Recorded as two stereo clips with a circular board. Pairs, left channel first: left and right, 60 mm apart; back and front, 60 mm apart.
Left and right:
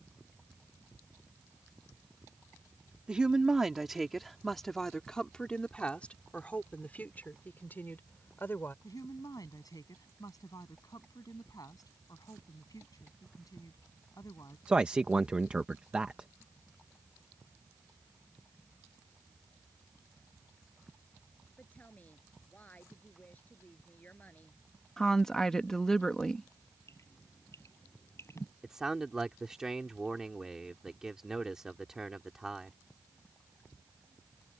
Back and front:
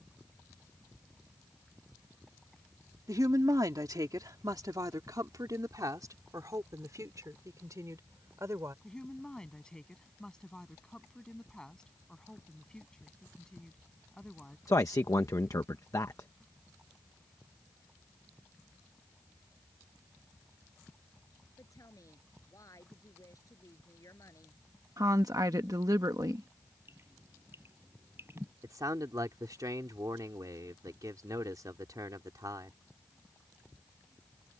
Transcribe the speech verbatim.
The human mind, I take it, must have either comfort in the past or hope in the future, he continued. Otherwise, the human mind, I take it, must have either comfort in the past or hope in the future, he continued. Otherwise, so I seek one to interpret that. But tell me, why did you wish to leave me your money? Hans eyed it deliberately. It sounded like the strange warning wave that gives notice of the turn of the tide.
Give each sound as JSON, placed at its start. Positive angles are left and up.
{"t": 3.1, "sound": "a woman speaking", "azimuth_deg": -20}
{"t": 8.8, "sound": "a woman speaking", "azimuth_deg": 100}
{"t": 14.7, "sound": "a man speaking", "azimuth_deg": -165}
{"t": 21.6, "sound": "a woman speaking", "azimuth_deg": 155}
{"t": 25.0, "sound": "a woman speaking", "azimuth_deg": 10}
{"t": 26.9, "sound": "dripping", "azimuth_deg": 45}
{"t": 28.6, "sound": "a man speaking", "azimuth_deg": -10}